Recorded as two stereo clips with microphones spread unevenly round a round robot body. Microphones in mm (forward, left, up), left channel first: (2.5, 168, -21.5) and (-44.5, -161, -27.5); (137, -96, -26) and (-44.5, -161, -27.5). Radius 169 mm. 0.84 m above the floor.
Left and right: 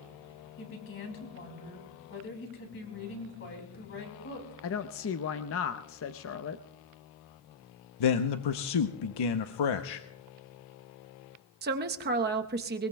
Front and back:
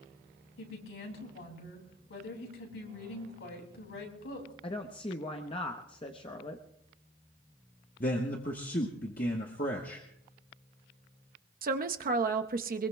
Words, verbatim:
He began to wonder whether he could be reading quite the right book. I don't see why not, said Charlotte. Then the pursuit began afresh. So Miss Carlyle proceeded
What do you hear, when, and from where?
0.6 s a woman speaking: 30° left, 3.5 m
4.6 s a woman speaking: 70° left, 0.6 m
8.0 s a man speaking: 80° left, 0.7 m
11.6 s a woman speaking: 145° right, 0.8 m